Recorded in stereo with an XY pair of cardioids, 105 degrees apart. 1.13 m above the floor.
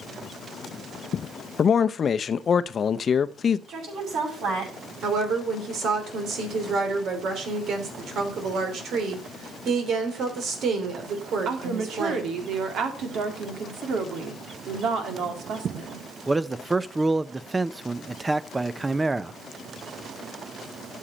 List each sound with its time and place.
1.6 s a man speaking: 45° left, 0.7 m
3.7 s a woman speaking: 70° right, 7 m
5.0 s a woman speaking: 70° right, 3 m
11.4 s a woman speaking: 70° right, 2.5 m
16.3 s a man speaking: 20° right, 0.7 m